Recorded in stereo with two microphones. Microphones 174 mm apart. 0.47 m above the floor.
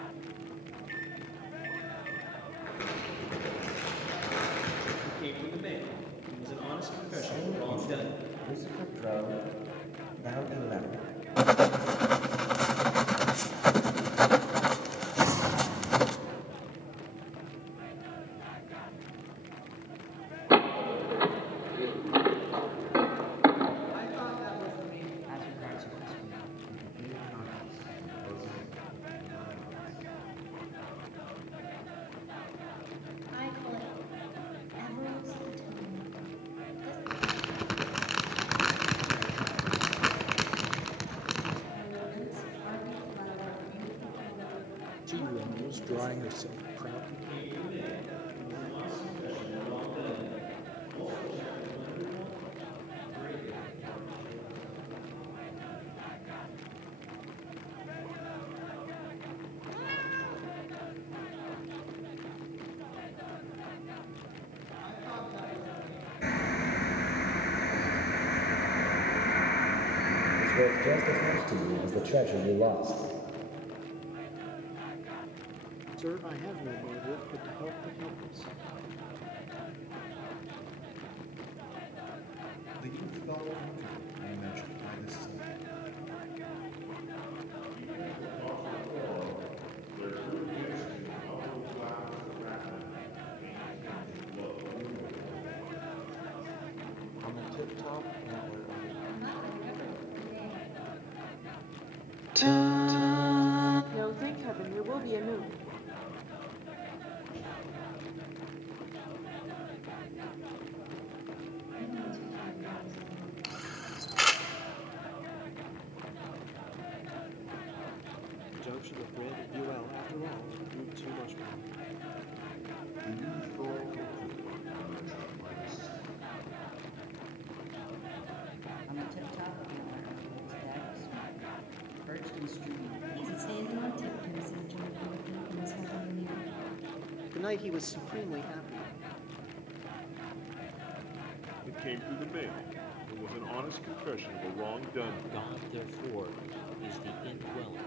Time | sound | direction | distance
0.9 | a microwave | 55° left (ahead or behind) | 2.5 m
2.6 | crumpling | 10° left (ahead or behind) | 7 m
5.0 | a man speaking | 5° right (ahead or behind) | 7 m
7.1 | a man speaking | 15° right (ahead or behind) | 3 m
11.4 | writing | centre (ahead or behind) | 0.6 m
15.2 | an explosion | 15° right (ahead or behind) | 0.9 m
20.5 | a door slam | 20° right (ahead or behind) | 1.0 m
23.9 | a woman speaking | 15° left (ahead or behind) | 5.5 m
25.3 | a man speaking | 5° right (ahead or behind) | 3 m
26.7 | a man speaking | 10° right (ahead or behind) | 5 m
33.3 | a woman speaking | 65° right (ahead or behind) | 3 m
37.1 | crumpling | centre (ahead or behind) | 1.3 m
41.7 | a woman speaking | 60° left (ahead or behind) | 4.5 m
45.1 | a man speaking | 20° right (ahead or behind) | 0.8 m
47.1 | a man speaking | 50° right (ahead or behind) | 6 m
53.2 | a man speaking | 10° right (ahead or behind) | 8 m
59.7 | a cat meowing | 70° right (ahead or behind) | 1.0 m
64.8 | a woman speaking | 25° right (ahead or behind) | 4.5 m
66.2 | a bird | 70° left (ahead or behind) | 2 m
70.4 | a man speaking | 50° right (ahead or behind) | 1.6 m
76.0 | a man speaking | 5° right (ahead or behind) | 0.8 m
82.8 | a man speaking | 70° left (ahead or behind) | 2.5 m
87.7 | a man speaking | 40° right (ahead or behind) | 8.5 m
94.6 | a man speaking | 80° right | 10 m
97.2 | a man speaking | 25° left (ahead or behind) | 1.8 m
99.0 | a woman speaking | 65° right (ahead or behind) | 3 m
102.3 | singing | 10° right (ahead or behind) | 0.8 m
103.9 | a woman speaking | 20° right (ahead or behind) | 0.9 m
107.3 | a door slam | 5° left (ahead or behind) | 8.5 m
111.8 | a woman speaking | 45° right (ahead or behind) | 6 m
113.4 | a camera shutter | centre (ahead or behind) | 1.1 m
118.6 | a man speaking | 35° left (ahead or behind) | 0.9 m
123.0 | a man speaking | 25° right (ahead or behind) | 5 m
128.9 | a man speaking | 55° right (ahead or behind) | 2.5 m
133.1 | a woman speaking | 35° left (ahead or behind) | 3.5 m
137.3 | a man speaking | 5° left (ahead or behind) | 0.7 m
141.7 | a man speaking | 10° right (ahead or behind) | 0.8 m
145.3 | a man speaking | 35° left (ahead or behind) | 0.9 m